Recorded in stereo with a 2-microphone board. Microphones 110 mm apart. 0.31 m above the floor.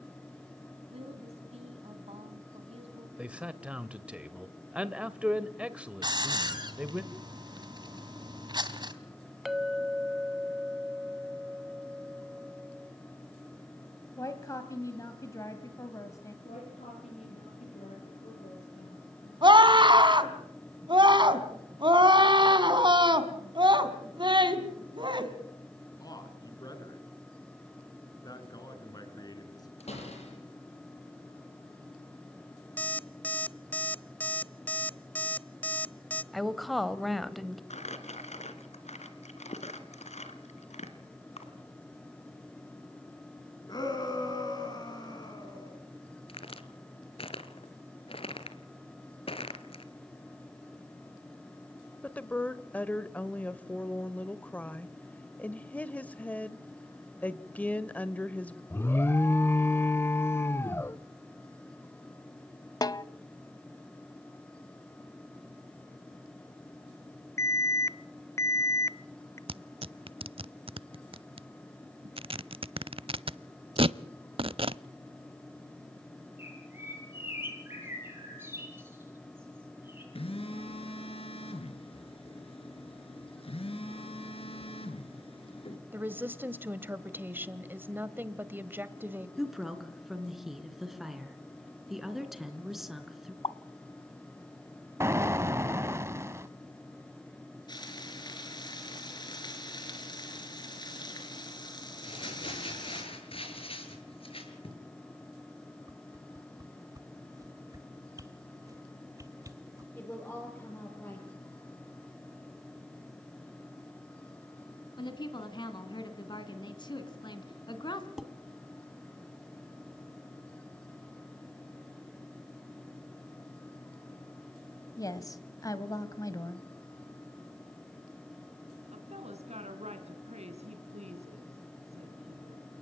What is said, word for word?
They sat down to table, and after an excellent dinner, they went... White coffee need not be dried before roasting. White coffee need not be dried before roasting. Ah! Ah! Ah! Ah! Hey! Hey! Ah, you brethren. That God whom I created is... I will call round and... But the bird uttered only a forlorn little cry and hid his head again under his... Resistance to interpretation is nothing but the objective aid who broke from the heat of the fire. The other ten were sunk through. It will all come out right. When the people of Hamel heard of the bargain, they too exclaimed, "A gruff!" Yes, I will lock my door. A fellow's got a right to praise he pleases.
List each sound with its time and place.
0.9 s a woman speaking: 65° right (ahead or behind), 3 m
3.2 s a man speaking: 10° right (ahead or behind), 1.0 m
6.0 s a hiss: 40° right (ahead or behind), 2.5 m
9.4 s a clink: 5° right (ahead or behind), 1.4 m
14.2 s a woman speaking: 25° left (ahead or behind), 2 m
16.4 s a woman speaking: 75° left (ahead or behind), 9.5 m
19.4 s a scream: 40° right (ahead or behind), 3 m
26.0 s a man speaking: 35° left (ahead or behind), 3.5 m
29.8 s a door slam: 70° left (ahead or behind), 7.5 m
32.8 s an alarm clock: 15° left (ahead or behind), 0.6 m
36.3 s a woman speaking: centre (ahead or behind), 1.4 m
37.7 s crumpling: 75° left (ahead or behind), 2.5 m
41.4 s a splash: 65° left (ahead or behind), 3.5 m
43.7 s a shout: 35° left (ahead or behind), 3.5 m
46.3 s a crack: 55° left (ahead or behind), 1.6 m
52.0 s a woman speaking: 15° left (ahead or behind), 1.0 m
58.7 s an alarm: 20° left (ahead or behind), 0.8 m
62.8 s a snare drum: 35° left (ahead or behind), 0.6 m
67.4 s an alarm: 25° left (ahead or behind), 0.6 m
69.5 s tearing paper: 55° right (ahead or behind), 0.5 m
76.4 s a bird: 20° right (ahead or behind), 9.5 m
80.2 s a phone buzzing: 55° left (ahead or behind), 3.5 m
85.9 s a woman speaking: 20° right (ahead or behind), 1.4 m
89.4 s a woman speaking: centre (ahead or behind), 3 m
93.4 s a pop: 60° left (ahead or behind), 0.7 m
95.0 s an explosion: 25° right (ahead or behind), 1.1 m
97.7 s frying: 40° left (ahead or behind), 6 m
102.0 s crumpling: 50° left (ahead or behind), 6.5 m
105.9 s a whoosh: 30° right (ahead or behind), 1.5 m
110.0 s a woman speaking: 20° left (ahead or behind), 9.5 m
115.0 s a woman speaking: 40° left (ahead or behind), 3 m
118.2 s dishes clattering: 5° right (ahead or behind), 1.5 m
125.0 s a woman speaking: 30° left (ahead or behind), 1.9 m
128.9 s a woman speaking: 70° right (ahead or behind), 2.5 m